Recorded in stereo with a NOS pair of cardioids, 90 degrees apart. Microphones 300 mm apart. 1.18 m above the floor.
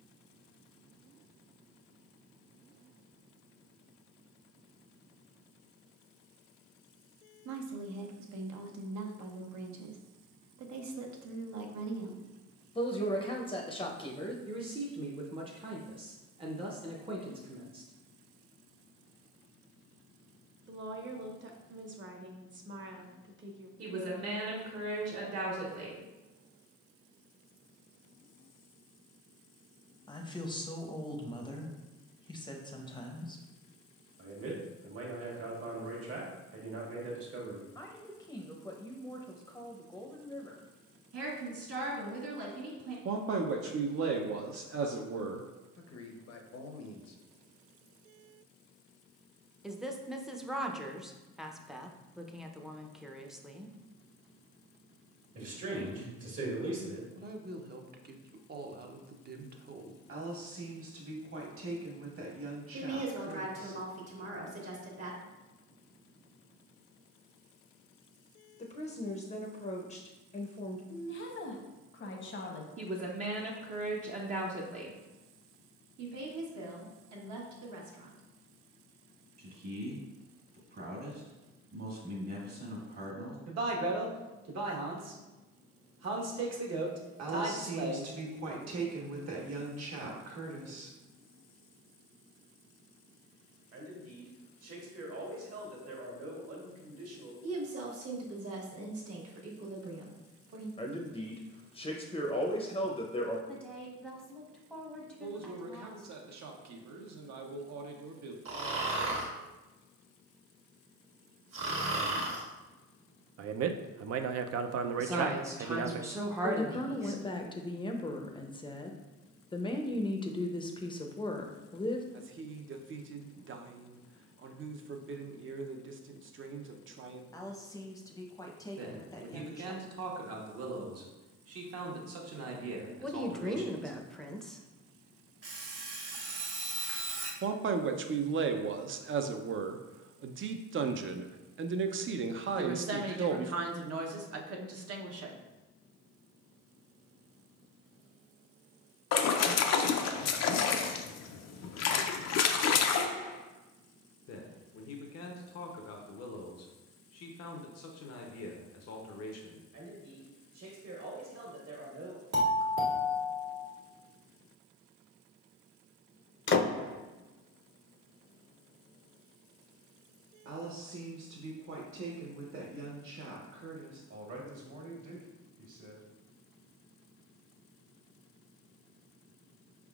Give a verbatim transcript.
My silly head was banged often enough by little branches, but they slipped through like my nails. Those your accounts at the shopkeeper, you received me with much kindness, and thus an acquaintance commenced. The lawyer looked up from his writing and smiled at the figure. He was a man of courage, undoubtedly. I feel so old, Mother, he said sometimes. I admit, I might not have got on the right track had you not made that discovery. I am the king of what you mortals call the Golden River. Hair can starve and wither like any plant. What by which we lay was, as it were. Agreed, by all means. Is this Missus Rogers? Asked Beth, looking at the woman curiously. It is strange, to say the least of it. But I will help to get you all out of the dimmed hole. Alice seems to be quite taken with that young child. We may as well drive to Amalfi tomorrow, suggested Beth. The prisoners then approached and formed. Never, cried Charlotte. He was a man of courage, undoubtedly. He paid his bill and left the restaurant. To he, the proudest, most magnificent of cardinals. Goodbye, Gretel. Goodbye, Hans. Hans takes the goat. Alice seems to be quite taken with that young chap, Curtis. And indeed, Shakespeare always held that there are no unconditional. He himself seemed to possess an instinct for equilibrium. For he... And indeed, Shakespeare always held that there are. The day thus looked forward to. Those were accounts at the shopkeepers, and I will audit your bill. I admit, I might not have gotten on the right track. Besides, times are so hard. The colonel went back to the emperor and said, "The man you need to do this piece of work lives as he, defeated, dying, on whose forbidden ear the distant strains of triumph." Alice seems to be quite taken then, with that. When you began to talk about the willows, she found that such an idea. What are you dreaming about, Prince? What by which we lay was, as it were, a deep dungeon. And an exceeding high and steep hill. There were so many different kinds of noises, I couldn't distinguish it. Then, when he began to talk about the willows, she found that such an idea as alteration. And indeed, Shakespeare always held that there are no... Alice seems to be quite taken with that young chap, Curtis. All right this morning, Dick, he said.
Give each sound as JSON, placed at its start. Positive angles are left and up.
{"t": 7.5, "sound": "a woman speaking", "azimuth_deg": -70, "distance_m": 0.8}
{"t": 12.8, "sound": "a man speaking", "azimuth_deg": 15, "distance_m": 0.6}
{"t": 14.5, "sound": "a man speaking", "azimuth_deg": -20, "distance_m": 0.6}
{"t": 20.7, "sound": "a woman speaking", "azimuth_deg": -40, "distance_m": 1.0}
{"t": 23.8, "sound": "a woman speaking", "azimuth_deg": -55, "distance_m": 1.4}
{"t": 30.1, "sound": "a woman speaking", "azimuth_deg": 15, "distance_m": 0.7}
{"t": 34.2, "sound": "a man speaking", "azimuth_deg": -50, "distance_m": 1.3}
{"t": 37.8, "sound": "a woman speaking", "azimuth_deg": 10, "distance_m": 0.7}
{"t": 41.1, "sound": "a woman speaking", "azimuth_deg": -50, "distance_m": 1.8}
{"t": 43.0, "sound": "a man speaking", "azimuth_deg": -50, "distance_m": 0.5}
{"t": 45.8, "sound": "a man speaking", "azimuth_deg": 60, "distance_m": 0.8}
{"t": 49.6, "sound": "a woman speaking", "azimuth_deg": 0, "distance_m": 0.5}
{"t": 55.4, "sound": "a man speaking", "azimuth_deg": -55, "distance_m": 1.5}
{"t": 57.1, "sound": "a woman speaking", "azimuth_deg": -35, "distance_m": 0.7}
{"t": 60.1, "sound": "a woman speaking", "azimuth_deg": -50, "distance_m": 1.4}
{"t": 62.7, "sound": "a woman speaking", "azimuth_deg": -55, "distance_m": 1.3}
{"t": 68.6, "sound": "a woman speaking", "azimuth_deg": 25, "distance_m": 0.6}
{"t": 70.9, "sound": "a woman speaking", "azimuth_deg": 40, "distance_m": 0.8}
{"t": 72.8, "sound": "a woman speaking", "azimuth_deg": -25, "distance_m": 0.6}
{"t": 76.0, "sound": "a woman speaking", "azimuth_deg": -65, "distance_m": 1.2}
{"t": 79.4, "sound": "a man speaking", "azimuth_deg": -55, "distance_m": 1.7}
{"t": 83.5, "sound": "a man speaking", "azimuth_deg": -60, "distance_m": 1.1}
{"t": 87.2, "sound": "a woman speaking", "azimuth_deg": -60, "distance_m": 1.4}
{"t": 93.7, "sound": "a man speaking", "azimuth_deg": -55, "distance_m": 1.6}
{"t": 97.4, "sound": "a woman speaking", "azimuth_deg": -50, "distance_m": 1.3}
{"t": 100.8, "sound": "a man speaking", "azimuth_deg": 20, "distance_m": 0.6}
{"t": 103.5, "sound": "a woman speaking", "azimuth_deg": -5, "distance_m": 0.8}
{"t": 105.2, "sound": "a man speaking", "azimuth_deg": -65, "distance_m": 0.9}
{"t": 108.5, "sound": "snoring", "azimuth_deg": -50, "distance_m": 1.3}
{"t": 113.4, "sound": "a man speaking", "azimuth_deg": -55, "distance_m": 0.5}
{"t": 115.0, "sound": "a woman speaking", "azimuth_deg": -10, "distance_m": 0.5}
{"t": 116.4, "sound": "a woman speaking", "azimuth_deg": 15, "distance_m": 0.6}
{"t": 122.1, "sound": "a man speaking", "azimuth_deg": -40, "distance_m": 0.7}
{"t": 127.3, "sound": "a woman speaking", "azimuth_deg": 10, "distance_m": 0.7}
{"t": 128.8, "sound": "a man speaking", "azimuth_deg": -55, "distance_m": 1.1}
{"t": 133.0, "sound": "a woman speaking", "azimuth_deg": 0, "distance_m": 0.6}
{"t": 135.4, "sound": "an alarm clock", "azimuth_deg": -50, "distance_m": 1.2}
{"t": 137.4, "sound": "a man speaking", "azimuth_deg": -45, "distance_m": 0.5}
{"t": 142.6, "sound": "a woman speaking", "azimuth_deg": -55, "distance_m": 0.8}
{"t": 149.1, "sound": "a splash", "azimuth_deg": 60, "distance_m": 0.5}
{"t": 154.3, "sound": "a man speaking", "azimuth_deg": 60, "distance_m": 0.7}
{"t": 159.7, "sound": "a man speaking", "azimuth_deg": -60, "distance_m": 1.5}
{"t": 162.3, "sound": "a doorbell", "azimuth_deg": -65, "distance_m": 1.3}
{"t": 166.5, "sound": "a door slam", "azimuth_deg": 40, "distance_m": 0.6}
{"t": 170.4, "sound": "a woman speaking", "azimuth_deg": -45, "distance_m": 1.0}
{"t": 174.1, "sound": "a man speaking", "azimuth_deg": -55, "distance_m": 1.6}